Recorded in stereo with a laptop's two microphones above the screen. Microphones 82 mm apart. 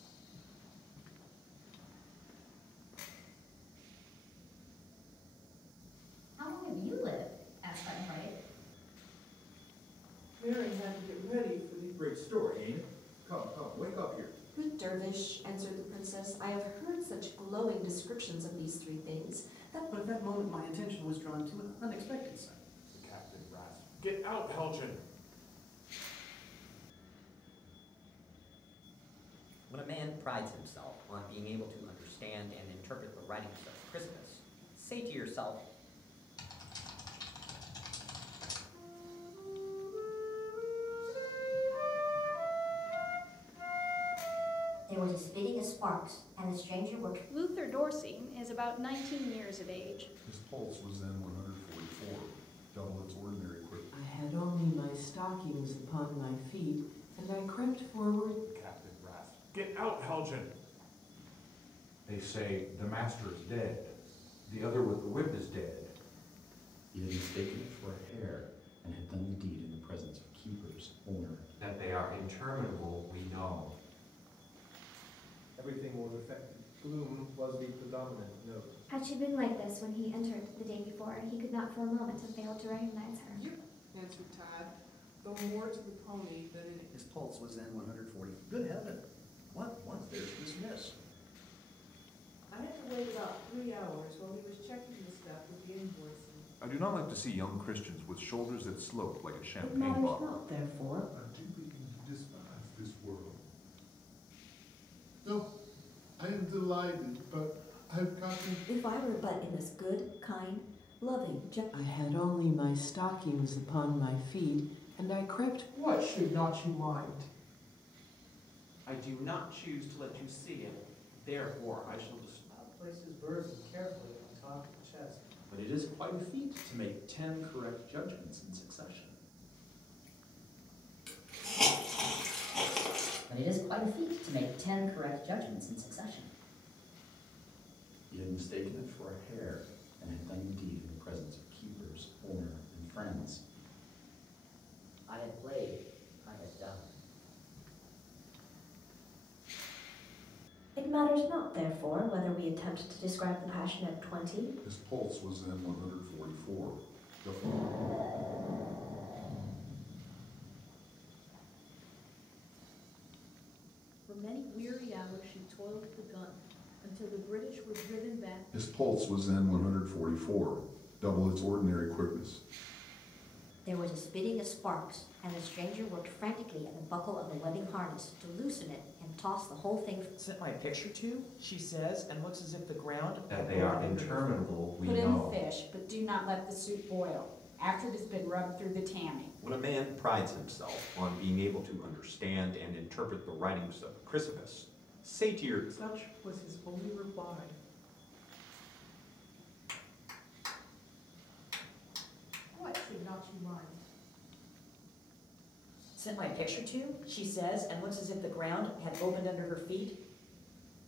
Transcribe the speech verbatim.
How long have you lived? asked Button Bright. Mary had to get ready for the great story, ain't it? Come, come, wake up here. Good dervish, answered the princess, I have heard such glowing descriptions of these three things that... But at that moment my attention was drawn to an unexpected sight. The captain rasped. Get out, Helgen! When a man prides himself on being able to understand and interpret the writings of Christmas, say to yourself, there was a spitting of sparks, and the stranger worked. Luther Dorsey is about nineteen years of age. His pulse was then one hundred forty-four, double its ordinary quick. I had only my stockings upon my feet, and I crept forward. The captain rasped. Get out, Helgen! They say the master is dead. The other with the whip is dead. He had mistaken it for a hare, and had done the deed in the presence of keepers, owner. That they are interminable, we know. Everything was affected. Gloom was the predominant note. Had she been like this when he entered the day before, he could not for a moment have failed to recognize her. Yep, answered Todd, though more to the pony than in... His pulse was then one hundred forty. Good heaven! What was there to dismiss? I had to wait about three hours while he was checking the stuff with the invoicing. I do not like to see young Christians with shoulders that slope like a champagne bottle. Not, therefore. I do begin to despise this world. No, I am delighted, but I've gotten... If I were but in this good, kind, loving... I had only my stockings upon my feet, and I crept... What should not you mind? I do not choose to let you see it. Therefore, I shall just... I'll place his burden carefully on top of the chest. But it is quite a feat to make ten correct judgments in succession. But it is quite a feat to make ten correct judgments in succession. He had mistaken it for a hare, and had done the deed in the presence of keepers, owner, and friends. I had played, I had done. It matters not, therefore, whether we attempt to describe the passion at twenty. His pulse was then one hundred forty-four. For many weary hours she toiled at the gun, until the British were driven back. His pulse was then one hundred forty-four, double its ordinary quickness. There was a spitting of sparks, and the stranger worked frantically at the buckle of the webbing harness to loosen it and toss the whole thing. Sent my picture to, she says, and looks as if the ground... That they are interminable, we know. Put in the fish, but do not let the soup boil, after it has been rubbed through the tammy. When a man prides himself on being able to understand and interpret the writings of Chrysippus, say to your... Such was his only reply. What should not you mind? Sent my picture to, she says, and looks as if the ground had opened under her feet.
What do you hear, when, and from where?
6.4 s a woman speaking: 60° right (ahead or behind), 2 m
10.4 s a woman speaking: 60° right (ahead or behind), 1.8 m
12.0 s a man speaking: 70° right (ahead or behind), 1.4 m
14.6 s a woman speaking: 45° right (ahead or behind), 1.3 m
19.9 s a man speaking: 25° left (ahead or behind), 1.0 m
22.9 s a man speaking: 65° left (ahead or behind), 1.0 m
29.7 s a man speaking: 25° left (ahead or behind), 0.7 m
36.4 s typing on a keyboard: 50° left (ahead or behind), 0.7 m
38.7 s a flute: 55° right (ahead or behind), 1.5 m
44.9 s a woman speaking: 60° right (ahead or behind), 2 m
47.3 s a woman speaking: 5° left (ahead or behind), 0.5 m
50.3 s a man speaking: 15° right (ahead or behind), 0.9 m
53.9 s a woman speaking: 60° left (ahead or behind), 0.9 m
58.5 s a man speaking: 30° right (ahead or behind), 0.9 m
62.1 s a man speaking: 40° left (ahead or behind), 1.7 m
66.9 s a man speaking: 10° right (ahead or behind), 0.8 m
71.6 s a man speaking: 60° right (ahead or behind), 2 m
75.6 s a man speaking: 55° right (ahead or behind), 1.3 m
78.9 s a woman speaking: 15° left (ahead or behind), 0.9 m
83.3 s a woman speaking: 60° right (ahead or behind), 0.8 m
86.9 s a man speaking: 10° right (ahead or behind), 0.6 m
88.5 s a man speaking: 10° right (ahead or behind), 0.7 m
92.5 s a woman speaking: 60° left (ahead or behind), 1.4 m
96.6 s a man speaking: 20° left (ahead or behind), 0.5 m
99.6 s a woman speaking: 65° right (ahead or behind), 0.8 m
101.1 s a man speaking: 65° right (ahead or behind), 2 m
105.2 s a man speaking: 70° right (ahead or behind), 1.3 m
108.7 s a woman speaking: 45° left (ahead or behind), 0.8 m
111.7 s a woman speaking: 55° left (ahead or behind), 0.6 m
115.8 s a woman speaking: 45° left (ahead or behind), 1.8 m
118.9 s a woman speaking: 35° left (ahead or behind), 1.1 m
122.5 s a man speaking: 50° right (ahead or behind), 1.6 m
125.5 s a man speaking: 75° right (ahead or behind), 1.1 m
131.1 s a hiss: 5° left (ahead or behind), 0.9 m
133.3 s a man speaking: 65° right (ahead or behind), 2 m
138.1 s a man speaking: 30° left (ahead or behind), 1.2 m
145.1 s a man speaking: 60° right (ahead or behind), 1.6 m
150.8 s a woman speaking: 55° right (ahead or behind), 1.7 m
154.6 s a man speaking: 65° right (ahead or behind), 1.0 m
157.4 s an explosion: 50° right (ahead or behind), 0.9 m
164.1 s a woman speaking: 10° left (ahead or behind), 0.6 m
168.5 s a man speaking: 10° right (ahead or behind), 0.8 m
173.7 s a woman speaking: 10° left (ahead or behind), 0.6 m
180.2 s a man speaking: 50° left (ahead or behind), 0.5 m
183.3 s a man speaking: 60° left (ahead or behind), 1.6 m
184.8 s a woman speaking: 35° right (ahead or behind), 0.8 m
189.4 s a man speaking: 35° right (ahead or behind), 0.7 m
195.7 s a woman speaking: 30° left (ahead or behind), 0.8 m
199.7 s a clap: 50° right (ahead or behind), 1.8 m
202.5 s a woman speaking: 45° left (ahead or behind), 1.9 m
206.0 s a man speaking: 60° left (ahead or behind), 1.1 m